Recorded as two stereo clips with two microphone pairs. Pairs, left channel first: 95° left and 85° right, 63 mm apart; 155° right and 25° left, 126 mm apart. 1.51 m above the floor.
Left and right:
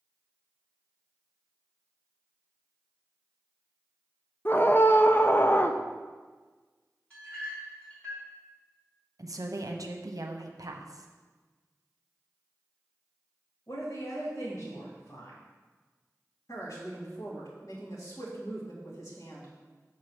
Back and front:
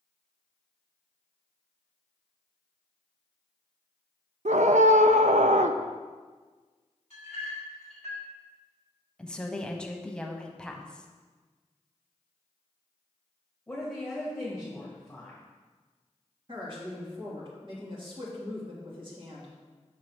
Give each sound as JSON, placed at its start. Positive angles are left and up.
{"t": 4.5, "sound": "a scream", "azimuth_deg": 40, "distance_m": 0.5}
{"t": 7.1, "sound": "a clink", "azimuth_deg": 30, "distance_m": 3.0}
{"t": 9.2, "sound": "a woman speaking", "azimuth_deg": -70, "distance_m": 0.7}
{"t": 13.7, "sound": "a woman speaking", "azimuth_deg": 125, "distance_m": 1.6}
{"t": 16.5, "sound": "a woman speaking", "azimuth_deg": 75, "distance_m": 2.0}